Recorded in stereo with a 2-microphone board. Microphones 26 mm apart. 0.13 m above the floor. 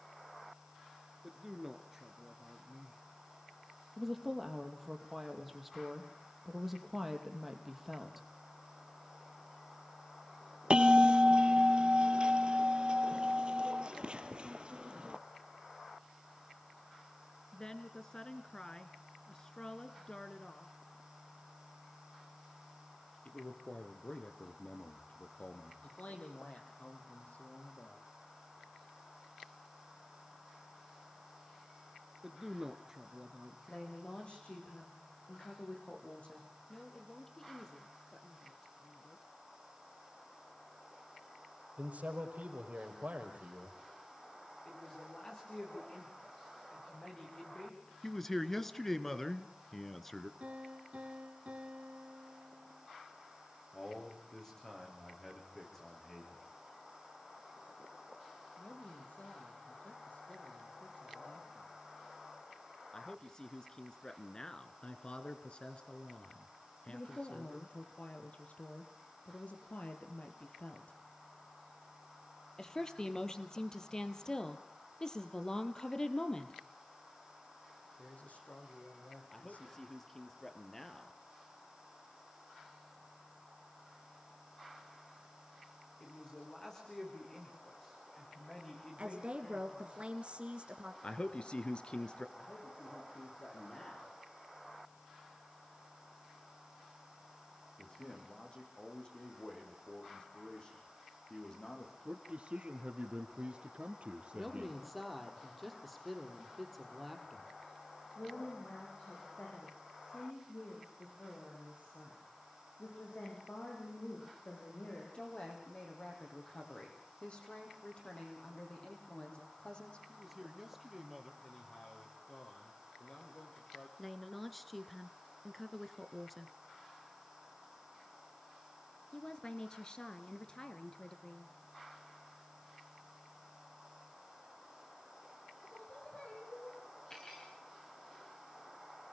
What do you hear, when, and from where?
1.2 s a man speaking: 15° right (ahead or behind), 2.5 m
4.0 s a woman speaking: 10° right (ahead or behind), 4 m
10.7 s a bell: 40° right (ahead or behind), 1.5 m
17.5 s a woman speaking: 25° left (ahead or behind), 1.8 m
23.2 s a man speaking: 55° left (ahead or behind), 3 m
25.8 s a man speaking: 65° left (ahead or behind), 5 m
32.2 s a man speaking: 20° right (ahead or behind), 1.7 m
33.7 s a woman speaking: 50° left (ahead or behind), 7.5 m
36.7 s a woman speaking: 20° left (ahead or behind), 4 m
41.8 s a man speaking: 70° right (ahead or behind), 5 m
44.6 s a man speaking: 35° left (ahead or behind), 10 m
48.0 s a man speaking: 5° left (ahead or behind), 1.9 m
50.4 s a piano: 65° right (ahead or behind), 3.5 m
53.7 s a man speaking: 20° left (ahead or behind), 8 m
58.6 s a woman speaking: 75° left (ahead or behind), 4.5 m
62.9 s a man speaking: 25° left (ahead or behind), 1.7 m
64.8 s a man speaking: 40° left (ahead or behind), 2 m
66.9 s a woman speaking: 60° left (ahead or behind), 3.5 m
72.6 s a woman speaking: 25° left (ahead or behind), 2.5 m
78.0 s a man speaking: 70° left (ahead or behind), 6 m
79.3 s a man speaking: 10° left (ahead or behind), 3 m
86.0 s a man speaking: 25° left (ahead or behind), 9.5 m
89.0 s a woman speaking: 45° right (ahead or behind), 1.9 m
91.0 s a man speaking: 35° left (ahead or behind), 2.5 m
92.3 s a man speaking: 80° left, 8 m
97.8 s a man speaking: 35° left (ahead or behind), 7.5 m
102.0 s a man speaking: 50° right (ahead or behind), 3 m
104.3 s a woman speaking: centre (ahead or behind), 4.5 m
108.2 s a woman speaking: 80° left, 8.5 m
115.1 s a woman speaking: 40° left (ahead or behind), 7 m
120.1 s a man speaking: 10° right (ahead or behind), 3.5 m
121.4 s a man speaking: 45° left (ahead or behind), 7 m
124.0 s a woman speaking: centre (ahead or behind), 1.5 m
129.1 s a woman speaking: 30° left (ahead or behind), 2.5 m
135.6 s singing: 45° left (ahead or behind), 6 m
137.1 s cutlery clinking: 25° left (ahead or behind), 9.5 m